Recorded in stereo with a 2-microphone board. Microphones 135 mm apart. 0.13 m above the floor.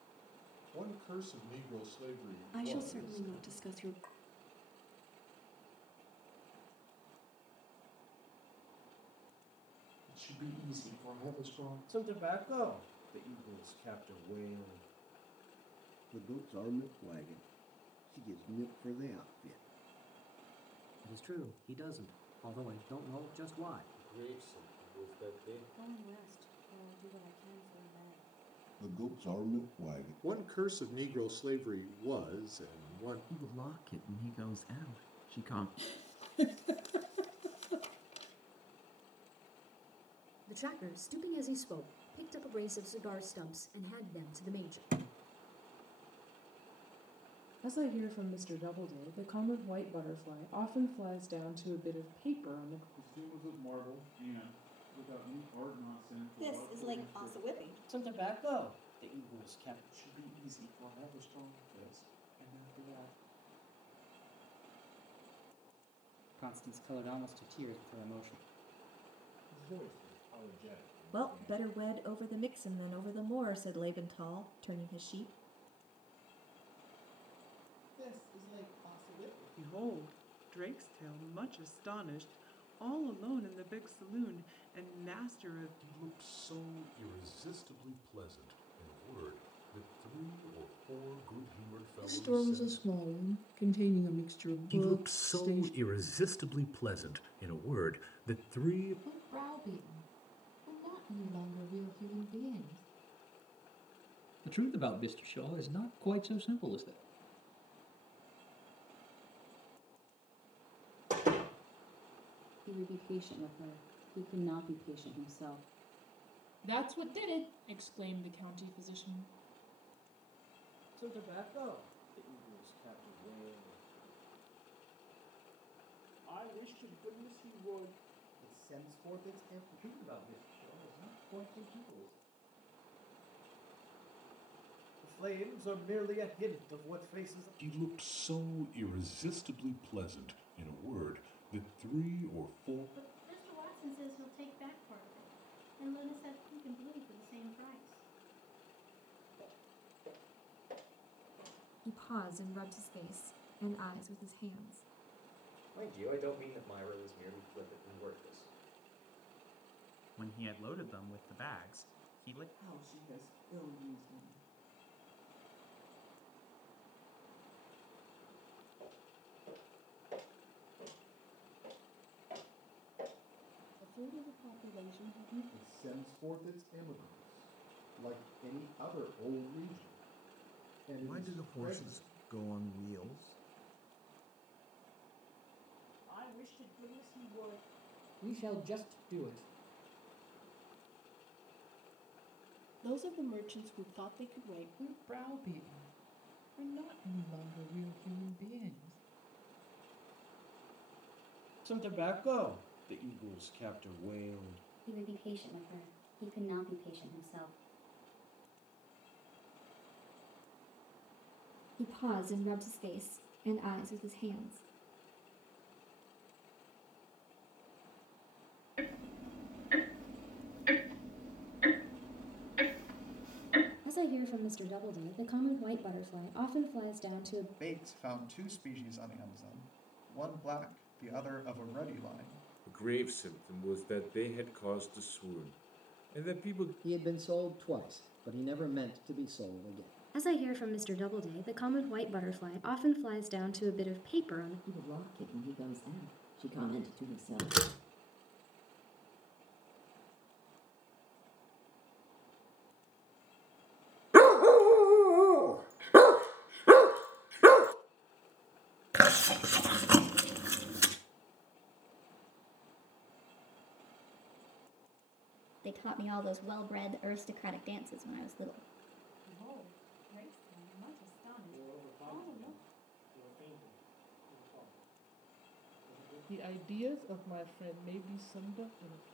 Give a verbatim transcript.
One curse of Negro slavery I shall certainly not discuss your... It should be easy for Heatherstrong. Some tobacco. The Eagles capped a whale. The goat's our milk wagon. She gets milk for the outfit. It is true, he doesn't. Although I don't know just why. Graveson, was that day? Going west, where I'll do what I can for a bag. The goat's our milk wagon. One curse of Negro slavery was, and one... He would lock it when he goes out. She can't... The tracker, stooping as he spoke, picked up a brace of cigar stumps and handed them to the Major. As I hear from Mister Doubleday, the common white butterfly often flies down to a bit of paper on the... The steam was of marble, and without any art nonsense... This is Lake Ossawippi. Some tobacco. The Eagles kept... It should be easy for Heatherstrong, yes. And after that... Constance colored almost to tears with her emotion. His voice was apologetic. Well, better wed over the mixen than over the moor, said Laventhal, turning his sheep. This is Lake Ossawippi. Behold, Drakestail, much astonished, all alone in the big saloon, and master of... He looked so irresistibly pleasant, in a word, that three or four good-humored fellows... The store was a small one, containing a mixture of books... He looked so station- irresistibly pleasant, in a word, that three... But browbeaten, and not any longer real human beings. The truth about Mister Shaw is not quite so simple as that. He would be patient with her. He could not be patient himself. That's what did it, exclaimed the county physician. Some tobacco. The Eagles capped a whale. I wish to goodness he would. It sends forth its gift. The truth about Mister Shaw is not quite so simple. The flames are merely a hint of what faces... He looked so irresistibly pleasant, in a word, that three or four... But Mister Watson says he'll take back part of it, and let us have pink and blue for the same price. He paused and rubbed his face and eyes with his hands. Mind you, I don't mean that Myra was merely flippant and worthless. When he had loaded them with the bags, he licked... How she has ill-used him. A third of the population have moved. It sends forth its immigrants, like any other old region. And why do the horses go on wheels? I wish to goodness he would. We shall just do it. Those of the merchants who thought they could wait were browbeaten. We're not any longer real human beings. Some tobacco. The Eagles captor wailed. He would be patient with her. He could not be patient himself. He paused and rubbed his face and eyes with his hands. As I hear from Mister Doubleday, the common white butterfly often flies down to... Bates found two species on the Amazon, one black, the other of a ruddy line. The grave symptom was that they had caused a swoon, and that people... He had been sold twice, but he never meant to be sold again. As I hear from Mister Doubleday, the common white butterfly often flies down to a bit of paper on... He would lock it when he goes out, she commented to herself. They taught me all those well-bred aristocratic dances when I was little. Behold, Drakestail, much astonished, all alone. The ideas of my friend may be summed up in a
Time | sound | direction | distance
0.7 | a man speaking | 40° right (ahead or behind) | 5 m
2.5 | a woman speaking | centre (ahead or behind) | 2.5 m
4.0 | a clink | 65° right (ahead or behind) | 4.5 m
10.1 | a woman speaking | 45° right (ahead or behind) | 4.5 m
11.9 | a man speaking | 75° right (ahead or behind) | 4.5 m
16.1 | a man speaking | 10° right (ahead or behind) | 1.5 m
21.0 | a man speaking | 20° right (ahead or behind) | 1.4 m
24.0 | a man speaking | 45° right (ahead or behind) | 3.5 m
25.7 | a woman speaking | 50° right (ahead or behind) | 5.5 m
28.8 | a man speaking | 30° right (ahead or behind) | 3 m
30.2 | a man speaking | 30° right (ahead or behind) | 1.7 m
33.3 | a woman speaking | 10° left (ahead or behind) | 1.3 m
35.8 | a giggle | 50° left (ahead or behind) | 1.7 m
40.5 | a woman speaking | 20° right (ahead or behind) | 1.8 m
44.9 | a thud | 85° right | 1.1 m
47.6 | a woman speaking | 70° right (ahead or behind) | 5 m
53.0 | a man speaking | 75° right (ahead or behind) | 6.5 m
56.4 | a woman speaking | 50° right (ahead or behind) | 3.5 m
57.9 | a man speaking | 30° right (ahead or behind) | 3.5 m
59.8 | a woman speaking | 60° right (ahead or behind) | 8 m
66.4 | a man speaking | 45° right (ahead or behind) | 1.7 m
69.5 | a man speaking | 60° right (ahead or behind) | 5.5 m
71.1 | a woman speaking | 40° right (ahead or behind) | 1.5 m
78.0 | a woman speaking | 40° right (ahead or behind) | 5 m
79.6 | a woman speaking | 5° right (ahead or behind) | 1.6 m
85.8 | a man speaking | 40° right (ahead or behind) | 3.5 m
92.0 | a woman speaking | 25° left (ahead or behind) | 1.7 m
94.7 | a man speaking | 20° left (ahead or behind) | 1.2 m
99.0 | a woman speaking | 35° right (ahead or behind) | 5 m
104.5 | a man speaking | 35° left (ahead or behind) | 1.5 m
111.1 | a door slam | 70° right (ahead or behind) | 4.5 m
112.7 | a woman speaking | 45° right (ahead or behind) | 2.5 m
116.6 | a woman speaking | 50° right (ahead or behind) | 2.5 m
121.0 | a man speaking | 55° right (ahead or behind) | 4.5 m
126.2 | a woman speaking | 45° right (ahead or behind) | 2 m
128.4 | a man speaking | 75° right (ahead or behind) | 5.5 m
129.7 | a man speaking | 70° right (ahead or behind) | 7.5 m
135.0 | a man speaking | 65° right (ahead or behind) | 5 m
137.6 | a man speaking | 65° right (ahead or behind) | 2.5 m
142.9 | a woman speaking | 80° right | 8.5 m
149.4 | footsteps | 85° right | 6.5 m
151.8 | a woman speaking | 20° left (ahead or behind) | 1.1 m
155.8 | a man speaking | 50° right (ahead or behind) | 7.5 m
160.2 | a man speaking | 20° left (ahead or behind) | 1.1 m
162.6 | a woman speaking | 55° right (ahead or behind) | 5.5 m
168.8 | footsteps | 65° right (ahead or behind) | 9.5 m
173.8 | a woman speaking | 50° right (ahead or behind) | 2.5 m
175.5 | a man speaking | 70° right (ahead or behind) | 5.5 m
181.0 | a man speaking | 20° left (ahead or behind) | 1.1 m
186.1 | a woman speaking | 75° right (ahead or behind) | 6 m
188.2 | a man speaking | 40° right (ahead or behind) | 6.5 m
192.8 | a woman speaking | 60° right (ahead or behind) | 3 m
194.8 | a woman speaking | 20° right (ahead or behind) | 2 m
201.7 | a man speaking | 55° right (ahead or behind) | 3 m
204.9 | a woman speaking | 55° right (ahead or behind) | 9.5 m
211.8 | a woman speaking | 55° right (ahead or behind) | 3 m
218.8 | ticking | 85° right | 6 m
223.8 | a woman speaking | 40° right (ahead or behind) | 2 m
227.6 | a man speaking | 5° right (ahead or behind) | 3 m
232.7 | a man speaking | 15° left (ahead or behind) | 1.8 m
236.8 | a man speaking | 35° right (ahead or behind) | 1.3 m
240.1 | a woman speaking | 5° left (ahead or behind) | 1.8 m
244.7 | a woman speaking | 35° right (ahead or behind) | 3 m
247.4 | a door slam | 5° right (ahead or behind) | 1.0 m
254.1 | a dog barking | 15° right (ahead or behind) | 0.5 m
258.9 | chewing | 20° right (ahead or behind) | 1.2 m
265.6 | a woman speaking | 50° right (ahead or behind) | 1.8 m
269.3 | a woman speaking | 50° right (ahead or behind) | 9 m
271.5 | a man speaking | 75° right (ahead or behind) | 9 m
276.3 | a woman speaking | 60° right (ahead or behind) | 2 m